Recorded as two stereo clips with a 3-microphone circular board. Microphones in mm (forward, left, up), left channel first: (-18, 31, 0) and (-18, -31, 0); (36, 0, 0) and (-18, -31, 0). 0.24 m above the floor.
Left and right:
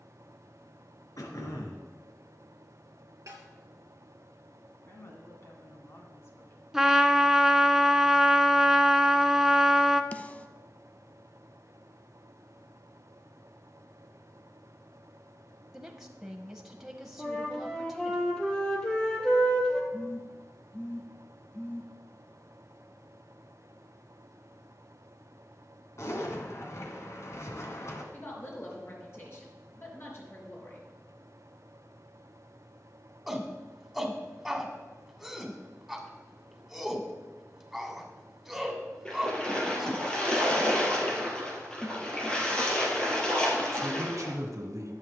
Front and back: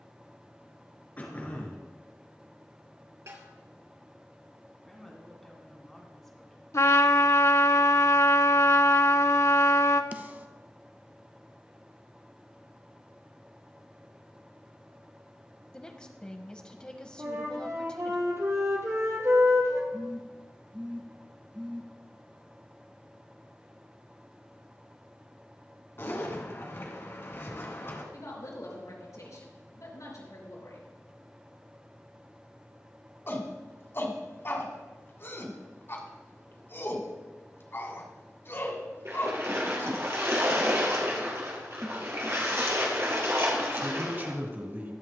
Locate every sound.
1.2 s throat clearing: 90° left, 2.5 m
3.3 s a snare drum: 120° right, 3.5 m
4.9 s a woman speaking: 115° left, 2.5 m
6.7 s a trumpet: 5° right, 0.7 m
10.1 s a snare drum: 150° left, 0.7 m
15.7 s a woman speaking: 20° right, 1.0 m
17.2 s a flute: 165° left, 2 m
19.9 s a phone buzzing: 140° left, 3 m
26.0 s a zipper: 70° left, 2 m
28.1 s a woman speaking: 45° left, 4 m
33.3 s a shout: 5° right, 2 m
39.0 s a splash: 165° left, 3.5 m
43.7 s a man speaking: 100° right, 2 m